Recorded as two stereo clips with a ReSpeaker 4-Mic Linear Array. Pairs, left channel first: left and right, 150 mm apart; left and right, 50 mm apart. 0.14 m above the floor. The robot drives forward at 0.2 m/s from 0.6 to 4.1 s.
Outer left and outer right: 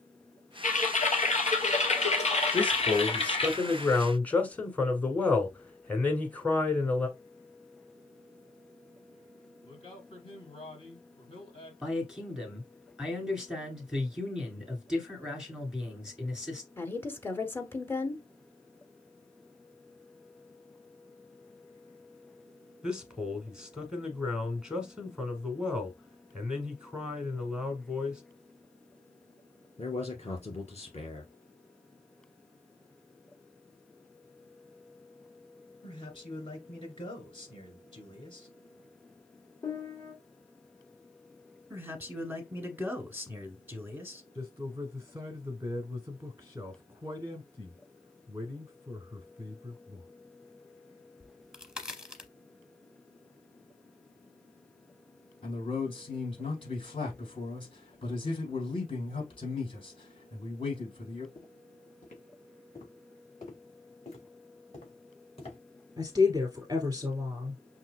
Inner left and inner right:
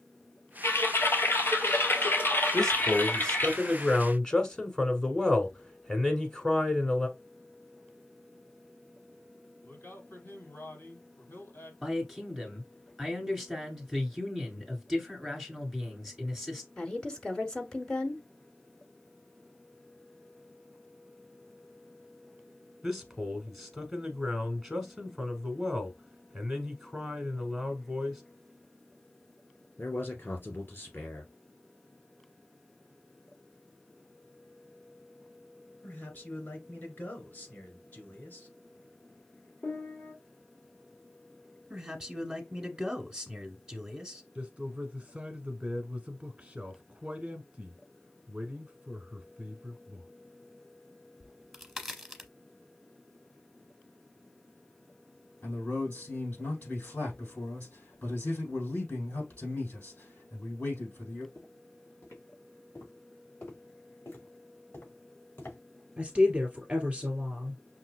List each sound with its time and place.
0.6 s typing on a keyboard: 60° left (ahead or behind), 1.0 m; by 3.5 s 40° left (ahead or behind), 1.4 m
2.5 s a man speaking: 10° left (ahead or behind), 1.1 m
9.6 s a man speaking: 40° left (ahead or behind), 5 m
11.8 s a man speaking: 5° right (ahead or behind), 2.5 m
16.8 s a woman speaking: 15° left (ahead or behind), 1.2 m
22.8 s a man speaking: 5° right (ahead or behind), 1.0 m
29.8 s a man speaking: 45° left (ahead or behind), 2.5 m
35.8 s a man speaking: 35° left (ahead or behind), 2 m
39.6 s a piano: 20° left (ahead or behind), 3 m
41.7 s a man speaking: 15° right (ahead or behind), 1.2 m
44.4 s a man speaking: 15° right (ahead or behind), 1.1 m
51.2 s a crack: 5° right (ahead or behind), 0.8 m
55.4 s a man speaking: 40° left (ahead or behind), 4.5 m
61.4 s footsteps: 65° left (ahead or behind), 3.5 m; by 65.6 s 45° left (ahead or behind), 5 m
66.0 s a woman speaking: 25° right (ahead or behind), 2 m